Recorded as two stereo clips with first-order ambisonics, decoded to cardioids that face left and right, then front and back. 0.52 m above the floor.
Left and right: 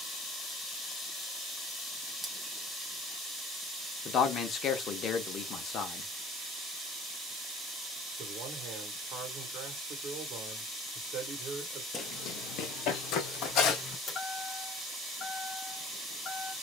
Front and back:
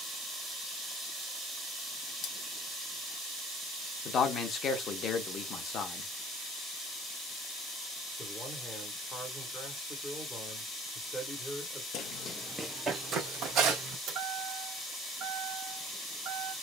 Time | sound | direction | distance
2.2 | cutlery clinking | 10° right | 0.7 m
4.0 | a man speaking | 45° left | 0.8 m
8.2 | a man speaking | 85° right | 1.0 m
11.9 | running footsteps | 20° left | 0.7 m
14.1 | a chime | 150° left | 1.2 m